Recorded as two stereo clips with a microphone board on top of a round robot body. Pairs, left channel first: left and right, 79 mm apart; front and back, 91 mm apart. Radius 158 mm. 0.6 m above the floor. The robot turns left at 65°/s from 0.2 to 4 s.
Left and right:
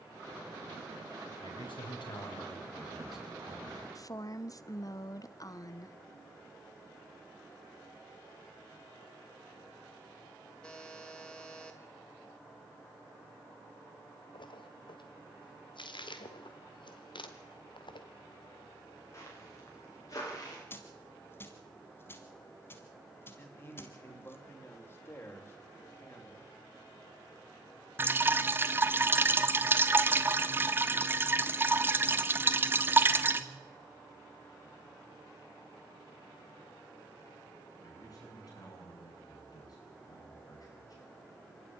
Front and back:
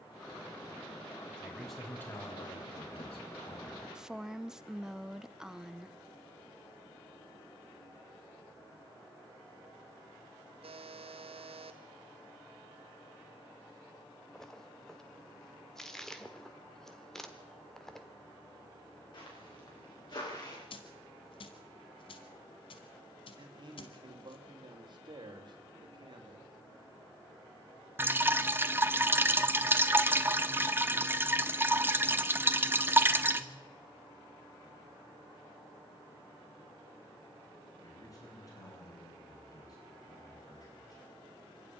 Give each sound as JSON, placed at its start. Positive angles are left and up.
{"t": 1.4, "sound": "a man speaking", "azimuth_deg": 110, "distance_m": 4.5}
{"t": 4.0, "sound": "a woman speaking", "azimuth_deg": 100, "distance_m": 1.0}
{"t": 10.6, "sound": "a buzzer", "azimuth_deg": 170, "distance_m": 1.6}
{"t": 14.3, "sound": "a splash", "azimuth_deg": 85, "distance_m": 1.8}
{"t": 19.1, "sound": "footsteps", "azimuth_deg": 35, "distance_m": 10.0}
{"t": 20.7, "sound": "a dropped coin", "azimuth_deg": 30, "distance_m": 0.8}
{"t": 23.4, "sound": "a man speaking", "azimuth_deg": 150, "distance_m": 3.0}
{"t": 28.0, "sound": "dripping", "azimuth_deg": -130, "distance_m": 1.4}
{"t": 37.8, "sound": "a man speaking", "azimuth_deg": 50, "distance_m": 8.0}